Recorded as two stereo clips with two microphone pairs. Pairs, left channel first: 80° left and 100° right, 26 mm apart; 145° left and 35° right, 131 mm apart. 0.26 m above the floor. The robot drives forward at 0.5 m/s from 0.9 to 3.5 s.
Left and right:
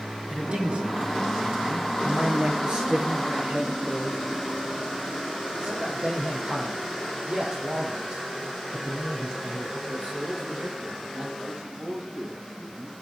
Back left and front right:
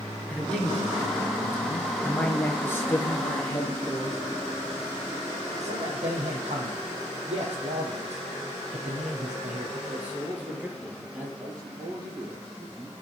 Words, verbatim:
everything. Mind like is different than I had before. So I didn't have time. Yes, loud. But the name is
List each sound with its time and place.
0.3 s a man speaking: 135° right, 4 m; by 4.2 s 145° right, 5 m
5.6 s a man speaking: 65° right, 7.5 m
9.9 s a man speaking: 115° right, 6 m
11.4 s a man speaking: 100° right, 10 m